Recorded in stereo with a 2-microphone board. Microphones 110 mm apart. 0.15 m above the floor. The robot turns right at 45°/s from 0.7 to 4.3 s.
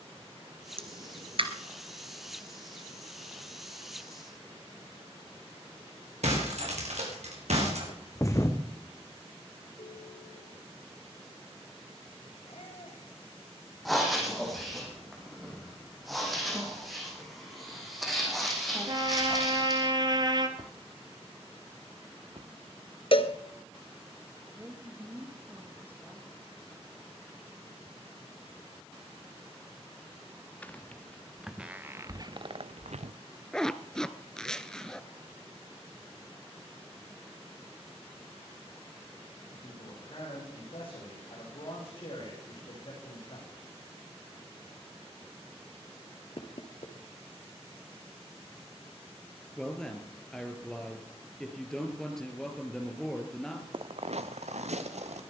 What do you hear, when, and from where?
0.8 s a pop: 60° right (ahead or behind), 1.7 m; by 1.5 s 50° right (ahead or behind), 1.7 m
6.2 s breaking glass: 85° right, 6.5 m
8.2 s a thud: 30° left (ahead or behind), 2 m
9.8 s a ringtone: 80° left, 6 m
12.4 s a squeak: 70° left (ahead or behind), 4.5 m
13.8 s breathing: centre (ahead or behind), 4.5 m
18.9 s a trumpet: 40° right (ahead or behind), 1.4 m
20.6 s a drawer: 55° right (ahead or behind), 1.7 m
23.1 s a cowbell: 60° left (ahead or behind), 0.9 m
24.6 s a woman speaking: 15° right (ahead or behind), 3.5 m
30.6 s footsteps: 15° left (ahead or behind), 1.3 m; by 33.1 s 80° right, 0.8 m
33.5 s a zipper: 5° left (ahead or behind), 0.6 m
39.5 s a man speaking: 55° left (ahead or behind), 10 m
46.4 s knocking: 65° left (ahead or behind), 1.9 m
49.6 s a man speaking: 5° left (ahead or behind), 3 m
53.7 s footsteps: 50° right (ahead or behind), 0.7 m; by 55.2 s 85° right, 2.5 m